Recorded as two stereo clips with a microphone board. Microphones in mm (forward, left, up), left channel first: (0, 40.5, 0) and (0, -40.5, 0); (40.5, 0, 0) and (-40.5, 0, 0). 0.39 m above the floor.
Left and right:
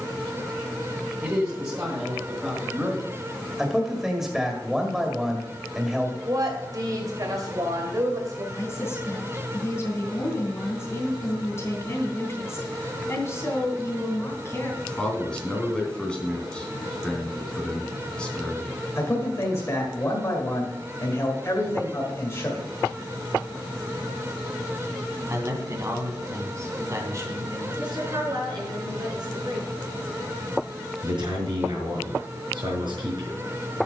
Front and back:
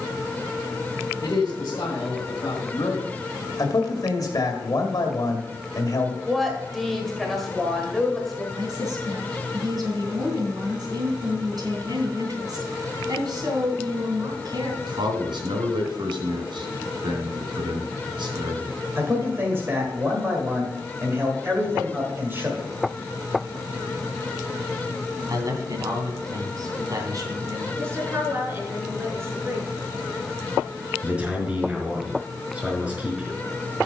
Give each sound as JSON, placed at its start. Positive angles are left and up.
{"t": 1.2, "sound": "a man speaking", "azimuth_deg": -30, "distance_m": 2.0}
{"t": 3.6, "sound": "a man speaking", "azimuth_deg": -5, "distance_m": 1.9}
{"t": 6.2, "sound": "a woman speaking", "azimuth_deg": -90, "distance_m": 2.0}
{"t": 8.6, "sound": "a woman speaking", "azimuth_deg": 145, "distance_m": 3.0}
{"t": 14.8, "sound": "a man speaking", "azimuth_deg": 170, "distance_m": 3.0}
{"t": 19.0, "sound": "a man speaking", "azimuth_deg": 130, "distance_m": 2.0}
{"t": 25.3, "sound": "a man speaking", "azimuth_deg": -140, "distance_m": 2.5}
{"t": 27.8, "sound": "a woman speaking", "azimuth_deg": -120, "distance_m": 4.5}
{"t": 31.0, "sound": "a man speaking", "azimuth_deg": -105, "distance_m": 5.0}